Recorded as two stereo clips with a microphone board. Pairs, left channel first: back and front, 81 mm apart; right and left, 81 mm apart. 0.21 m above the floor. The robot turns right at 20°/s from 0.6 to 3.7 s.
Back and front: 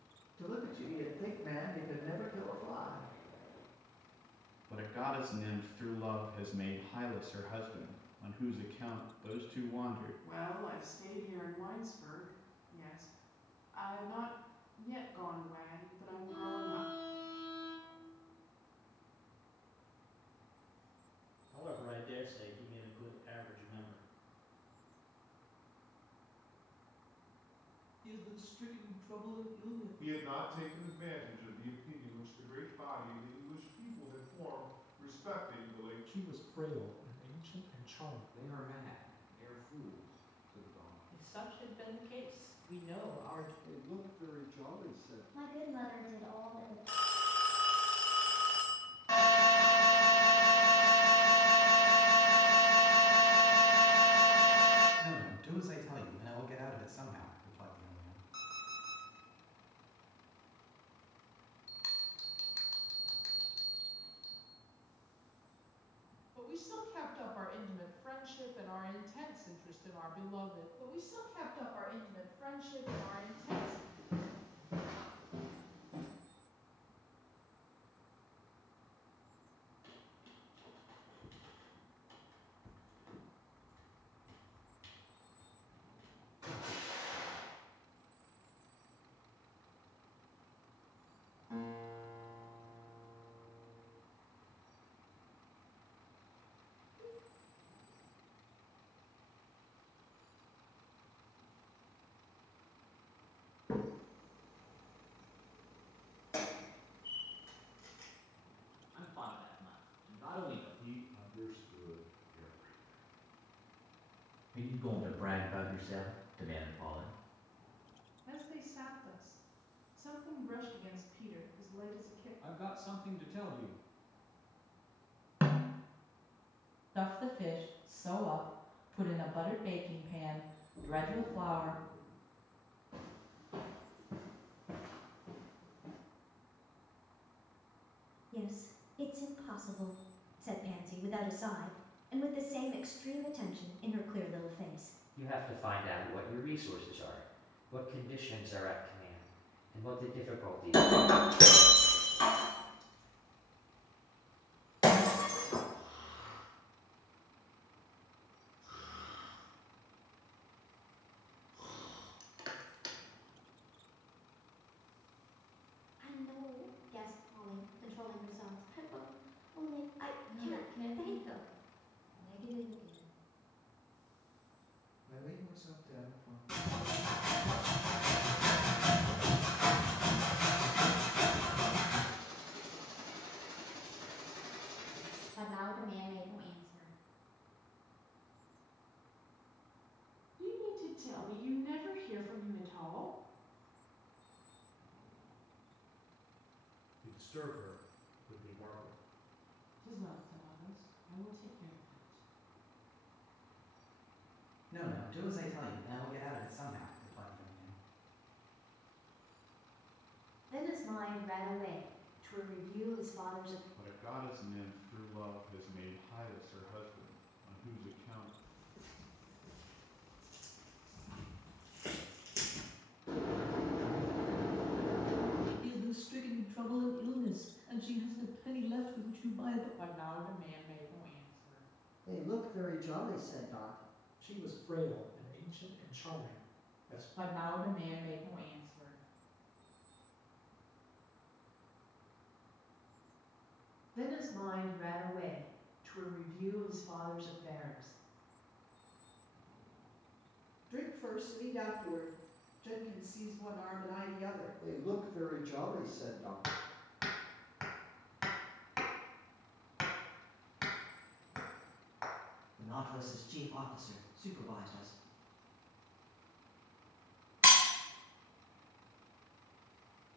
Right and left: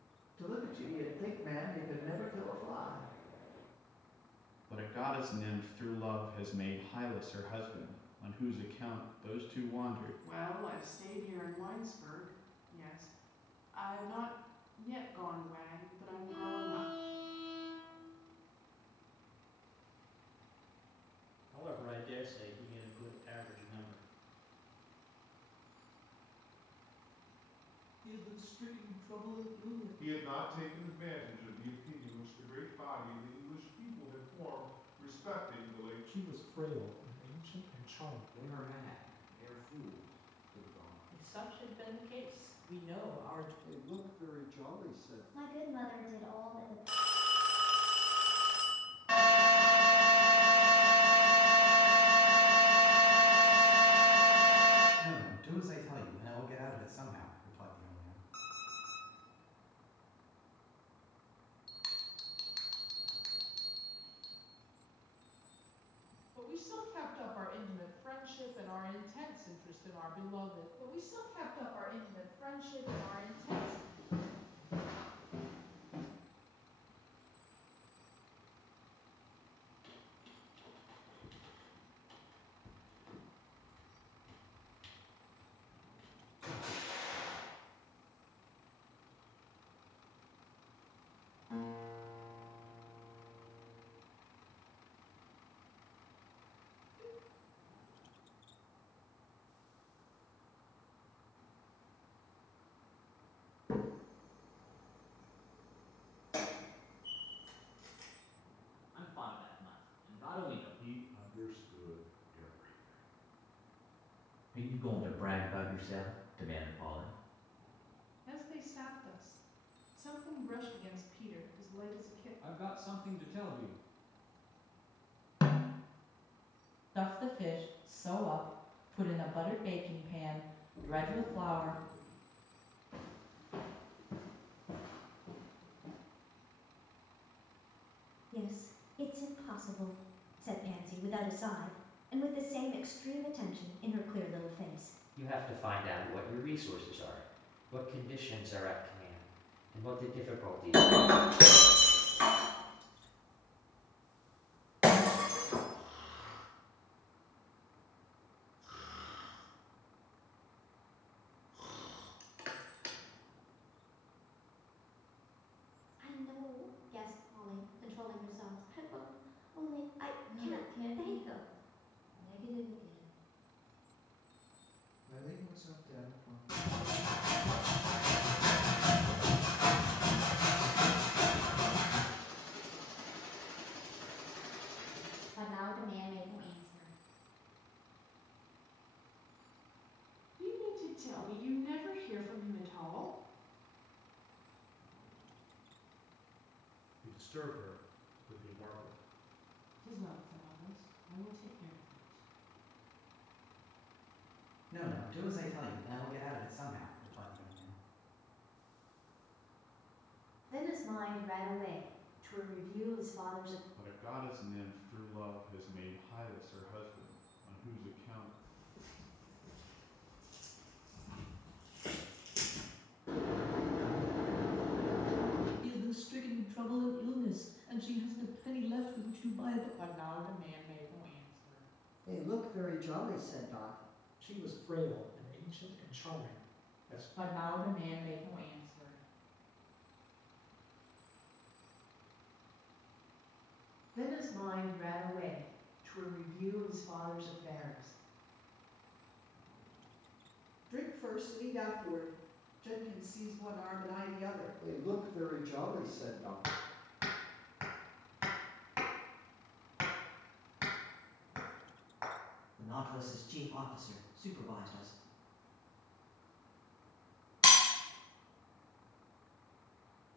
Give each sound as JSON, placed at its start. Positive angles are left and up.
{"t": 0.4, "sound": "a man speaking", "azimuth_deg": -160, "distance_m": 1.9}
{"t": 4.7, "sound": "a man speaking", "azimuth_deg": -20, "distance_m": 1.0}
{"t": 10.2, "sound": "a woman speaking", "azimuth_deg": -155, "distance_m": 1.3}
{"t": 16.3, "sound": "a violin", "azimuth_deg": -170, "distance_m": 1.4}
{"t": 21.5, "sound": "a man speaking", "azimuth_deg": -175, "distance_m": 1.5}
{"t": 28.0, "sound": "a man speaking", "azimuth_deg": -80, "distance_m": 1.3}
{"t": 30.0, "sound": "a man speaking", "azimuth_deg": -20, "distance_m": 2.0}
{"t": 36.1, "sound": "a man speaking", "azimuth_deg": 80, "distance_m": 1.2}
{"t": 38.3, "sound": "a man speaking", "azimuth_deg": -60, "distance_m": 1.7}
{"t": 41.1, "sound": "a woman speaking", "azimuth_deg": 130, "distance_m": 1.1}
{"t": 43.6, "sound": "a man speaking", "azimuth_deg": 10, "distance_m": 1.1}
{"t": 45.3, "sound": "a woman speaking", "azimuth_deg": -20, "distance_m": 1.1}
{"t": 46.9, "sound": "a phone ringing", "azimuth_deg": 145, "distance_m": 0.7}
{"t": 49.1, "sound": "an alarm", "azimuth_deg": 170, "distance_m": 1.9}
{"t": 55.0, "sound": "a man speaking", "azimuth_deg": -75, "distance_m": 1.0}
{"t": 58.3, "sound": "an alarm clock", "azimuth_deg": -30, "distance_m": 0.9}
{"t": 61.7, "sound": "a bell", "azimuth_deg": -170, "distance_m": 0.5}
{"t": 66.3, "sound": "a woman speaking", "azimuth_deg": 85, "distance_m": 1.0}
{"t": 70.8, "sound": "a woman speaking", "azimuth_deg": -70, "distance_m": 1.3}
{"t": 72.9, "sound": "footsteps", "azimuth_deg": -95, "distance_m": 2.0}
{"t": 79.7, "sound": "a squeak", "azimuth_deg": 0, "distance_m": 1.2}
{"t": 86.4, "sound": "an explosion", "azimuth_deg": -5, "distance_m": 2.0}
{"t": 91.5, "sound": "a guitar", "azimuth_deg": -25, "distance_m": 2.0}
{"t": 97.0, "sound": "a cowbell", "azimuth_deg": 10, "distance_m": 1.4}
{"t": 103.7, "sound": "a crack", "azimuth_deg": -130, "distance_m": 1.2}
{"t": 108.9, "sound": "a man speaking", "azimuth_deg": -60, "distance_m": 1.7}
{"t": 110.8, "sound": "a man speaking", "azimuth_deg": 25, "distance_m": 2.5}
{"t": 114.5, "sound": "a man speaking", "azimuth_deg": -45, "distance_m": 1.5}
{"t": 118.3, "sound": "a woman speaking", "azimuth_deg": 0, "distance_m": 1.4}
{"t": 122.4, "sound": "a man speaking", "azimuth_deg": 80, "distance_m": 1.1}
{"t": 125.4, "sound": "a snare drum", "azimuth_deg": -60, "distance_m": 0.6}
{"t": 127.0, "sound": "a woman speaking", "azimuth_deg": -20, "distance_m": 1.0}
{"t": 130.8, "sound": "a splash", "azimuth_deg": -30, "distance_m": 2.0}
{"t": 132.9, "sound": "footsteps", "azimuth_deg": -10, "distance_m": 1.6}
{"t": 138.3, "sound": "a woman speaking", "azimuth_deg": -50, "distance_m": 1.0}
{"t": 145.2, "sound": "a man speaking", "azimuth_deg": -170, "distance_m": 1.3}
{"t": 150.7, "sound": "breaking glass", "azimuth_deg": 160, "distance_m": 0.9}
{"t": 155.7, "sound": "snoring", "azimuth_deg": 180, "distance_m": 1.3}
{"t": 162.2, "sound": "crushing", "azimuth_deg": 30, "distance_m": 0.7}
{"t": 166.0, "sound": "a woman speaking", "azimuth_deg": 140, "distance_m": 1.1}
{"t": 170.3, "sound": "a woman speaking", "azimuth_deg": -115, "distance_m": 1.2}
{"t": 175.1, "sound": "a man speaking", "azimuth_deg": -100, "distance_m": 1.8}
{"t": 176.5, "sound": "sawing", "azimuth_deg": -100, "distance_m": 1.5}
{"t": 182.1, "sound": "typing on a keyboard", "azimuth_deg": -20, "distance_m": 1.7}
{"t": 185.4, "sound": "a woman speaking", "azimuth_deg": -60, "distance_m": 1.7}
{"t": 190.4, "sound": "a woman speaking", "azimuth_deg": 0, "distance_m": 2.0}
{"t": 197.0, "sound": "a man speaking", "azimuth_deg": 175, "distance_m": 1.9}
{"t": 199.8, "sound": "a woman speaking", "azimuth_deg": 35, "distance_m": 1.8}
{"t": 204.7, "sound": "a man speaking", "azimuth_deg": -135, "distance_m": 1.1}
{"t": 210.5, "sound": "a woman speaking", "azimuth_deg": 50, "distance_m": 1.7}
{"t": 213.8, "sound": "a man speaking", "azimuth_deg": 50, "distance_m": 1.4}
{"t": 218.4, "sound": "tearing paper", "azimuth_deg": -50, "distance_m": 1.6}
{"t": 223.1, "sound": "boiling", "azimuth_deg": -145, "distance_m": 1.4}
{"t": 225.6, "sound": "a man speaking", "azimuth_deg": 35, "distance_m": 1.1}
{"t": 229.8, "sound": "a woman speaking", "azimuth_deg": 145, "distance_m": 1.0}
{"t": 232.1, "sound": "a man speaking", "azimuth_deg": 170, "distance_m": 1.6}
{"t": 234.2, "sound": "a man speaking", "azimuth_deg": -170, "distance_m": 1.5}
{"t": 237.2, "sound": "a woman speaking", "azimuth_deg": -35, "distance_m": 2.0}
{"t": 243.9, "sound": "a woman speaking", "azimuth_deg": -125, "distance_m": 1.5}
{"t": 250.7, "sound": "a woman speaking", "azimuth_deg": -155, "distance_m": 1.1}
{"t": 254.6, "sound": "a man speaking", "azimuth_deg": -110, "distance_m": 2.0}
{"t": 256.4, "sound": "hammering", "azimuth_deg": 95, "distance_m": 1.3}
{"t": 262.6, "sound": "a man speaking", "azimuth_deg": -50, "distance_m": 1.8}
{"t": 267.4, "sound": "breaking glass", "azimuth_deg": -60, "distance_m": 0.9}